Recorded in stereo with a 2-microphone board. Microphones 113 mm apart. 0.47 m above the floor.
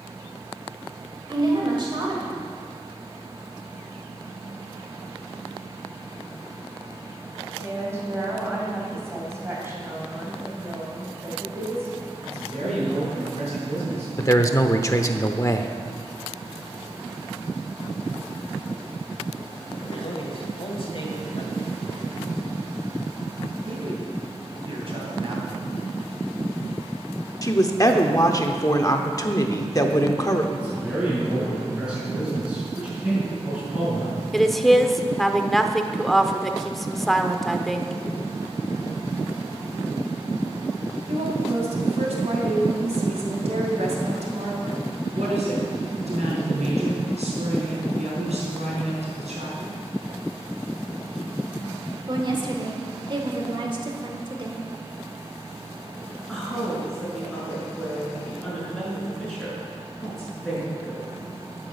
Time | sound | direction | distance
1.3 | a woman speaking | 40° right (ahead or behind) | 2 m
7.6 | a woman speaking | 20° right (ahead or behind) | 3.5 m
12.2 | a man speaking | 65° right (ahead or behind) | 6 m
14.2 | a man speaking | 30° left (ahead or behind) | 0.9 m
19.7 | a man speaking | 55° left (ahead or behind) | 2.5 m
23.6 | a man speaking | 55° right (ahead or behind) | 3.5 m
27.4 | a woman speaking | 30° left (ahead or behind) | 1.0 m
30.5 | a man speaking | 10° right (ahead or behind) | 5.5 m
34.3 | a woman speaking | centre (ahead or behind) | 0.8 m
41.1 | a woman speaking | 75° right (ahead or behind) | 3 m
45.1 | a woman speaking | 75° right (ahead or behind) | 4.5 m
52.1 | a woman speaking | 45° right (ahead or behind) | 1.8 m
56.3 | a woman speaking | 5° left (ahead or behind) | 6 m